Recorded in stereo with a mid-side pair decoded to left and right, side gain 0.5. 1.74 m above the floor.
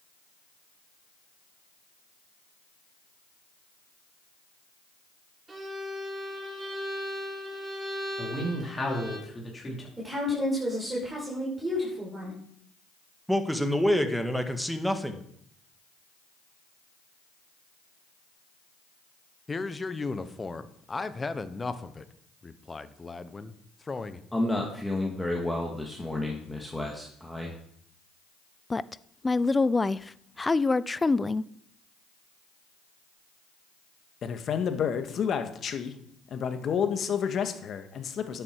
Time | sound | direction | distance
5.5 | a violin | 25° right | 5 m
8.2 | a man speaking | 20° left | 5 m
10.0 | a woman speaking | 15° right | 5.5 m
13.3 | a man speaking | 5° right | 1.8 m
19.5 | a man speaking | 20° left | 1.1 m
24.3 | a man speaking | 5° left | 2 m
28.7 | a woman speaking | 15° left | 0.6 m
34.2 | a man speaking | 50° left | 1.7 m